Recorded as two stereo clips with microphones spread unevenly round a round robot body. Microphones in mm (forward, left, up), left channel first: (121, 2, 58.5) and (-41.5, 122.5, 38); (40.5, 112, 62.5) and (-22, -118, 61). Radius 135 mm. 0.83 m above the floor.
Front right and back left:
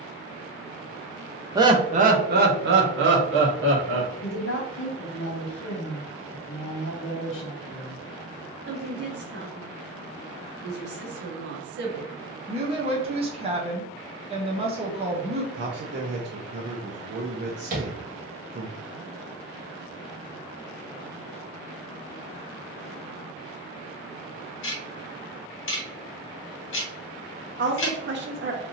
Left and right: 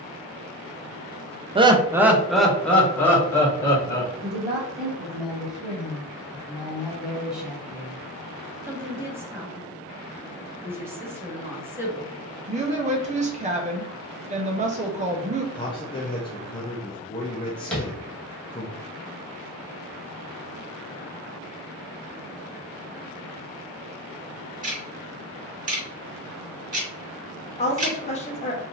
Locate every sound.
1.6 s laughter: 160° right, 0.6 m; by 4.1 s 150° left, 1.7 m
4.2 s a woman speaking: 30° right, 1.2 m
8.7 s a woman speaking: 175° left, 1.0 m
12.5 s a woman speaking: 160° right, 0.9 m
15.5 s a man speaking: 140° left, 0.7 m
17.7 s tapping: 160° left, 1.3 m
24.6 s ticking: 55° right, 1.5 m
27.6 s a woman speaking: 135° left, 1.0 m